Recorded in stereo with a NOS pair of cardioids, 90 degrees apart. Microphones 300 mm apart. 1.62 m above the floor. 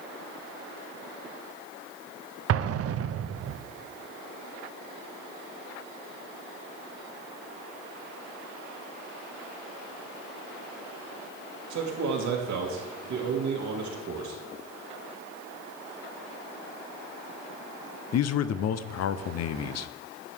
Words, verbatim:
Such was, I felt, the only honest course. These were the most powerful navies,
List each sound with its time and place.
2.5 s an explosion: 50° right, 0.6 m
11.7 s a man speaking: 70° right, 2.5 m
18.1 s a man speaking: 55° left, 0.7 m